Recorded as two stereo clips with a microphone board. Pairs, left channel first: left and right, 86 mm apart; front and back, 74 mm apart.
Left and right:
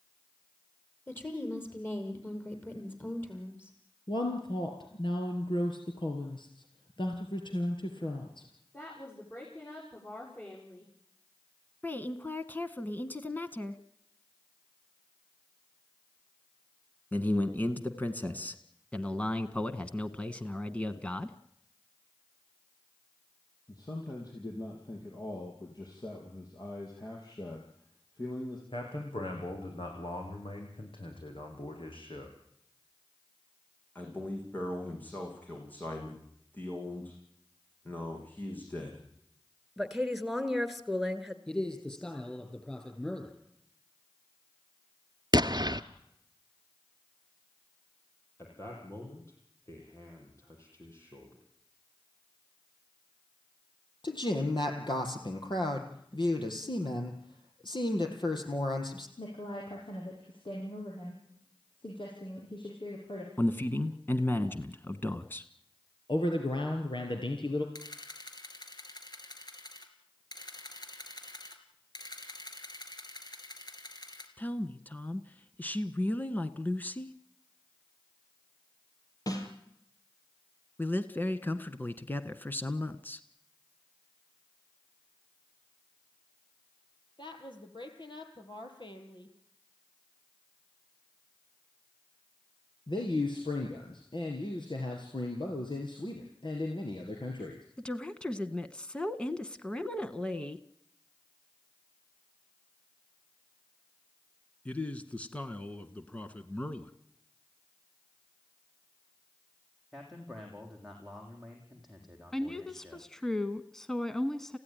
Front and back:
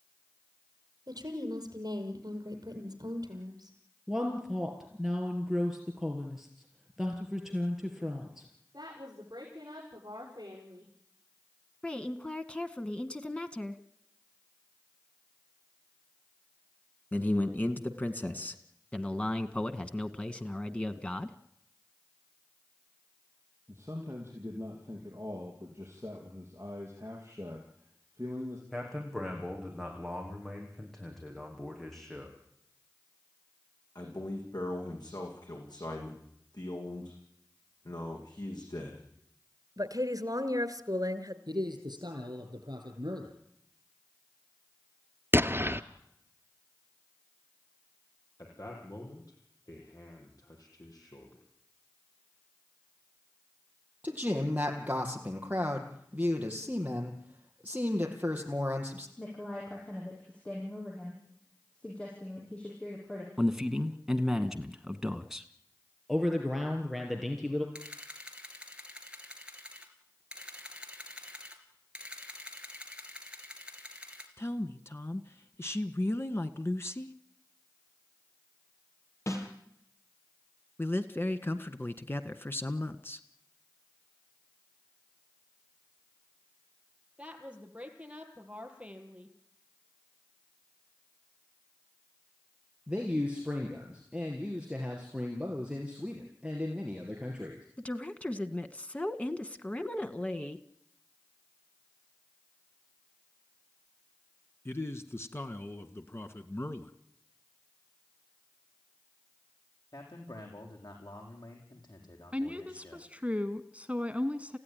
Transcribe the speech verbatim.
The treaty must be made on Great Britain's own terms. One thought now engrossed the colonists, that of return to France. That was the breaking up of our family. Pray inquire carefully into the matter. Then he went in to the princess. Then the lying poet has no place in our idea of God? And sometimes he did not think at all, but just sat with his eyes half shut, feeling that Captain Bramble did not long remain contented on board his ship. I believe Beryl himself killed Simon, the old... No, he is dead. But Katie's long year of schooling had... It is the style of the prophet Merlin. At that moment, a hand touched his shoulder. To Jim, that gossiping crowd, viewed as seamen, seemed at first more unsubstantial. Nikolai Parfenovich was standing over him, suggesting that he should hear the part on the feeding and management of dogs. Over the ground ran the dainty little... Tell me, Tom, is she really like Lucy? We lived very comfortably together for some months. That was the breaking up of our family. They used spring guns, and used to have spring bows in Sweden and in many other countries. The directors admit so indiscriminately. It is the style of the prophet Merlin. Captain Bramble did not long remain contented on I knew this ship. was true, so I only set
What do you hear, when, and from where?
1.1 s a woman speaking: 155° left, 5.5 m
4.1 s a woman speaking: 95° left, 3 m
8.7 s a woman speaking: 150° left, 6.5 m
11.8 s a woman speaking: 55° left, 1.2 m
17.1 s a man speaking: 40° left, 1.8 m
18.9 s a man speaking: 45° left, 1.1 m
23.7 s a man speaking: 125° left, 4.5 m
28.7 s a man speaking: 85° left, 8 m
34.0 s a man speaking: 20° left, 8.5 m
39.8 s a woman speaking: straight behind, 2.0 m
41.5 s a man speaking: 170° left, 6.5 m
45.3 s an explosion: 125° right, 0.7 m
48.4 s a man speaking: 35° left, 6 m
54.0 s a man speaking: 115° left, 4 m
59.2 s a woman speaking: 75° left, 6 m
63.4 s a man speaking: 105° left, 1.3 m
66.1 s a man speaking: 90° left, 3 m
67.8 s a camera shutter: 105° left, 3 m
74.4 s a woman speaking: 30° left, 1.4 m
79.3 s a snare drum: 45° left, 3.5 m
80.8 s a man speaking: 40° left, 1.3 m
87.2 s a woman speaking: 110° left, 4 m
92.9 s a man speaking: 105° left, 3 m
97.8 s a woman speaking: 30° left, 1.1 m
104.7 s a man speaking: 25° left, 1.6 m
109.9 s a man speaking: straight ahead, 6.5 m
112.3 s a woman speaking: 165° left, 1.1 m